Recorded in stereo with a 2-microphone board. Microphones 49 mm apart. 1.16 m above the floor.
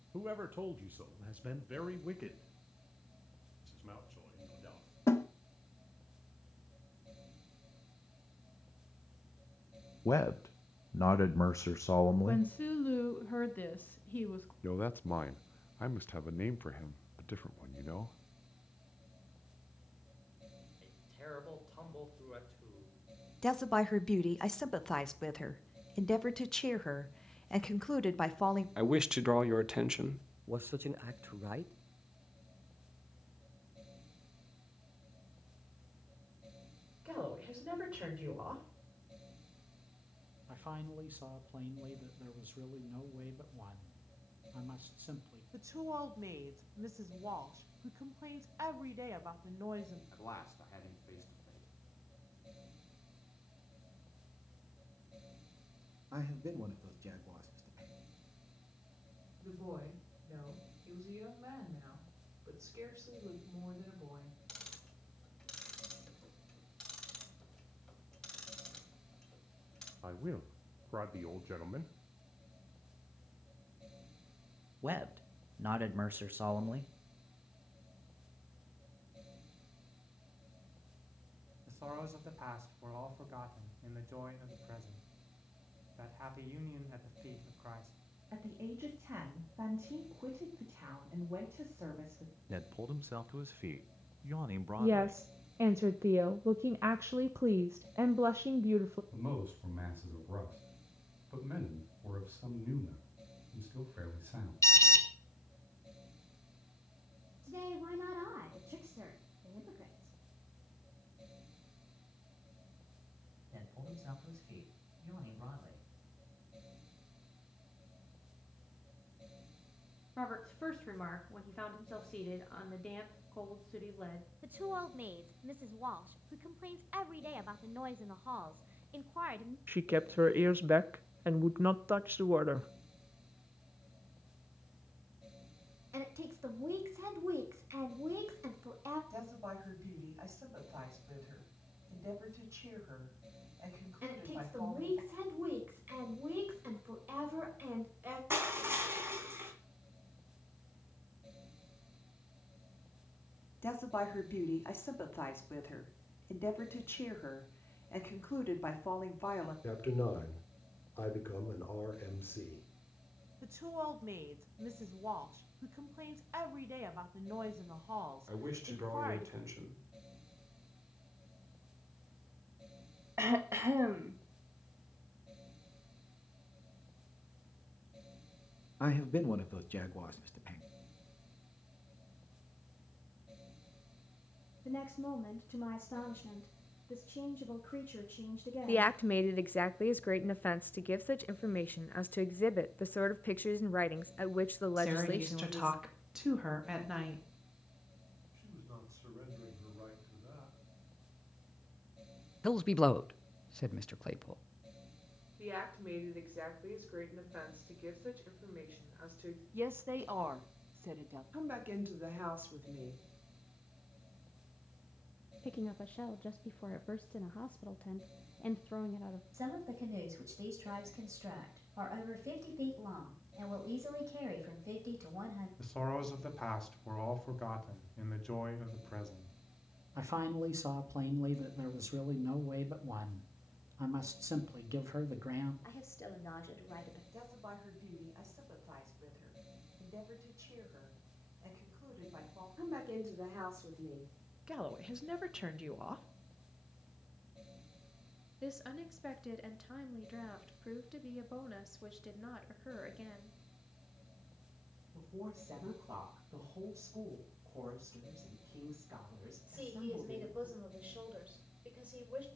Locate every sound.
0.1 s a man speaking: 45° right (ahead or behind), 0.9 m; by 5.0 s 5° left (ahead or behind), 3 m
5.1 s a snare drum: 60° left (ahead or behind), 0.8 m
10.1 s a man speaking: 80° left, 0.6 m
12.3 s a woman speaking: 35° left (ahead or behind), 1.0 m
14.6 s a man speaking: 40° left (ahead or behind), 0.6 m
20.8 s a man speaking: centre (ahead or behind), 4 m
23.4 s a woman speaking: 10° left (ahead or behind), 1.1 m
28.8 s a man speaking: 15° right (ahead or behind), 0.9 m
30.5 s a man speaking: 45° right (ahead or behind), 0.6 m
37.0 s a woman speaking: 25° right (ahead or behind), 5.5 m
40.5 s a man speaking: 35° right (ahead or behind), 1.8 m
45.5 s a woman speaking: 80° right, 1.5 m
50.1 s a man speaking: 85° left, 3 m
56.1 s a man speaking: 80° right, 2 m
59.4 s a woman speaking: 75° right (ahead or behind), 7 m
64.5 s ticking: 10° left (ahead or behind), 2.5 m
70.0 s a man speaking: 60° right (ahead or behind), 0.8 m
74.8 s a man speaking: 45° right (ahead or behind), 0.9 m
81.7 s a man speaking: 60° right (ahead or behind), 2.5 m
88.3 s a woman speaking: 60° right (ahead or behind), 2.5 m
92.5 s a man speaking: 50° right (ahead or behind), 0.8 m
94.8 s a woman speaking: 60° right (ahead or behind), 0.6 m
99.1 s a man speaking: 45° right (ahead or behind), 6 m
104.6 s an alarm: 75° left (ahead or behind), 2.5 m
107.4 s a woman speaking: 60° right (ahead or behind), 2 m
113.5 s a man speaking: 65° right (ahead or behind), 7 m
120.2 s a woman speaking: 15° left (ahead or behind), 2 m
124.4 s a woman speaking: 35° right (ahead or behind), 1.1 m
129.7 s a woman speaking: 45° right (ahead or behind), 0.6 m
135.9 s a woman speaking: 65° right (ahead or behind), 3 m
139.1 s a woman speaking: 70° right (ahead or behind), 7 m
144.0 s a woman speaking: 40° right (ahead or behind), 4.5 m
148.3 s crushing: 50° right (ahead or behind), 3 m
153.6 s a woman speaking: 50° left (ahead or behind), 3 m
159.6 s a man speaking: 45° left (ahead or behind), 3 m
163.4 s a woman speaking: 60° right (ahead or behind), 1.8 m
168.3 s a man speaking: 80° right, 4 m
173.2 s throat clearing: 60° right (ahead or behind), 1.4 m
178.8 s a man speaking: 40° left (ahead or behind), 1.2 m
184.7 s a woman speaking: 40° left (ahead or behind), 2.5 m
188.7 s a woman speaking: 35° left (ahead or behind), 0.6 m
194.8 s a woman speaking: 10° right (ahead or behind), 2 m
198.3 s a man speaking: 85° right, 5.5 m
202.4 s a man speaking: 10° left (ahead or behind), 0.6 m
205.4 s a woman speaking: 35° right (ahead or behind), 4.5 m
209.5 s a woman speaking: 50° right (ahead or behind), 1.3 m
211.3 s a woman speaking: 40° right (ahead or behind), 3.5 m
215.4 s a woman speaking: 25° left (ahead or behind), 0.7 m
219.3 s a woman speaking: 75° right (ahead or behind), 6.5 m
225.6 s a man speaking: 10° left (ahead or behind), 2.5 m
229.9 s a man speaking: 80° right, 2.0 m
235.6 s a woman speaking: 65° left (ahead or behind), 3 m
237.1 s a woman speaking: 80° right, 5.5 m
242.6 s a woman speaking: 65° right (ahead or behind), 3 m
244.5 s a woman speaking: 15° right (ahead or behind), 1.5 m
248.4 s a woman speaking: 5° right (ahead or behind), 2.5 m
254.9 s a woman speaking: 80° right, 6 m
259.5 s a woman speaking: 30° right (ahead or behind), 5.5 m